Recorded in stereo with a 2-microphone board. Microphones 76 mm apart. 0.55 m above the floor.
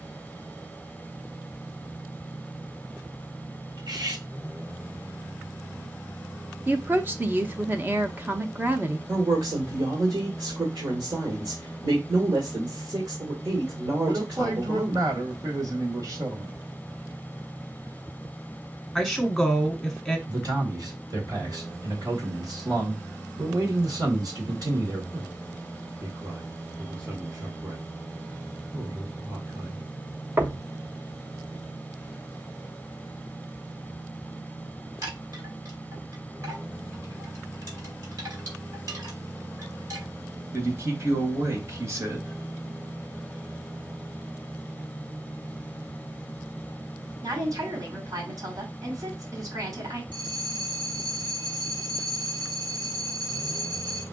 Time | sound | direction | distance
3.8 | cutlery clinking | 65° right (ahead or behind) | 1.7 m
6.7 | a woman speaking | 25° right (ahead or behind) | 0.7 m
9.1 | a woman speaking | 65° right (ahead or behind) | 1.6 m
14.0 | a man speaking | 55° right (ahead or behind) | 1.8 m
18.9 | a woman speaking | centre (ahead or behind) | 1.4 m
20.3 | a man speaking | 60° right (ahead or behind) | 2.5 m
25.1 | a man speaking | 45° right (ahead or behind) | 1.5 m
30.4 | knocking | 35° right (ahead or behind) | 0.7 m
35.0 | a chime | 55° right (ahead or behind) | 2.5 m
40.5 | a man speaking | 40° right (ahead or behind) | 2.5 m
47.2 | a woman speaking | 55° right (ahead or behind) | 2 m
50.1 | a bell | 85° right | 2.5 m